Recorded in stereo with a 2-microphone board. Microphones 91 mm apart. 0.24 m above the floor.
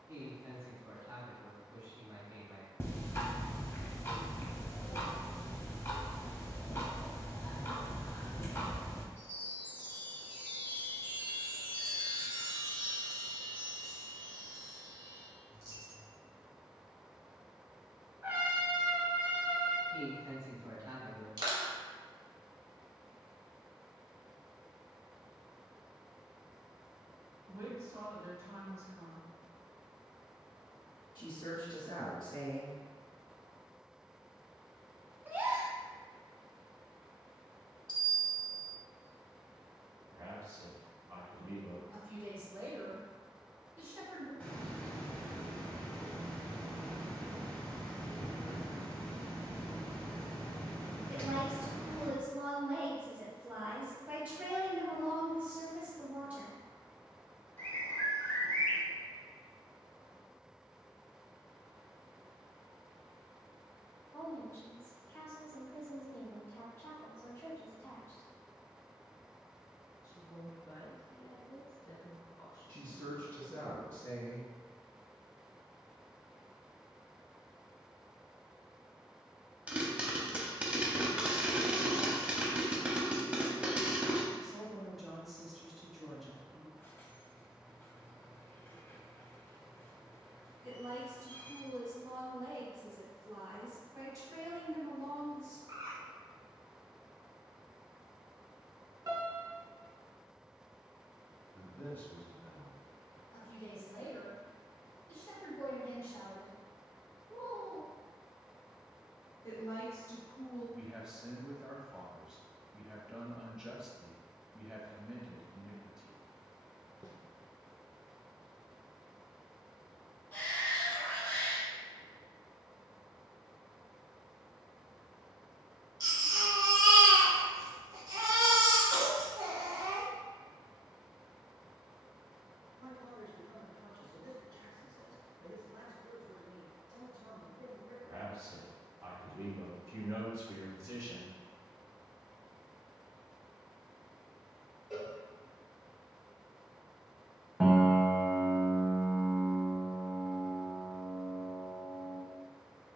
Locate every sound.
0.1 s a man speaking: 35° right (ahead or behind), 1.9 m
2.8 s ticking: 30° left (ahead or behind), 0.5 m
9.2 s a chime: 30° left (ahead or behind), 1.4 m
15.5 s a dropped coin: 35° right (ahead or behind), 1.5 m
18.2 s a trumpet: 25° right (ahead or behind), 1.4 m
19.9 s a man speaking: 50° right (ahead or behind), 1.9 m
21.4 s crushing: 50° right (ahead or behind), 1.0 m
27.5 s a woman speaking: 35° right (ahead or behind), 1.3 m
31.1 s a woman speaking: 60° left (ahead or behind), 1.8 m
35.2 s a gasp: 25° right (ahead or behind), 0.9 m
37.9 s a bell: 70° left (ahead or behind), 1.4 m
40.1 s a man speaking: 40° right (ahead or behind), 1.9 m
41.9 s a woman speaking: 25° right (ahead or behind), 2.0 m
44.4 s a hiss: 20° left (ahead or behind), 1.2 m
51.1 s a woman speaking: 20° right (ahead or behind), 0.9 m
57.6 s a bird: 25° left (ahead or behind), 1.6 m
64.1 s a woman speaking: 30° left (ahead or behind), 1.7 m
70.0 s a woman speaking: 45° left (ahead or behind), 1.3 m
72.7 s a woman speaking: 25° left (ahead or behind), 1.5 m
79.7 s a pop: 15° right (ahead or behind), 0.5 m
84.4 s a woman speaking: centre (ahead or behind), 1.4 m
86.8 s a squeak: 25° left (ahead or behind), 0.6 m
90.6 s a woman speaking: 45° right (ahead or behind), 1.7 m
95.7 s a bird: 45° right (ahead or behind), 1.6 m
99.1 s a piano: 45° right (ahead or behind), 0.6 m
101.5 s a man speaking: 20° left (ahead or behind), 0.9 m
103.3 s a woman speaking: 30° left (ahead or behind), 2.0 m
109.4 s a woman speaking: 35° left (ahead or behind), 1.8 m
110.7 s a man speaking: 10° right (ahead or behind), 1.0 m
117.0 s a snare drum: 45° right (ahead or behind), 0.6 m
120.3 s a shout: 20° left (ahead or behind), 1.4 m
126.0 s a baby crying: 50° right (ahead or behind), 1.3 m
132.8 s a man speaking: 55° right (ahead or behind), 1.8 m
138.0 s a man speaking: 35° right (ahead or behind), 1.9 m
144.9 s a cowbell: 5° right (ahead or behind), 1.0 m
147.6 s a piano: centre (ahead or behind), 0.5 m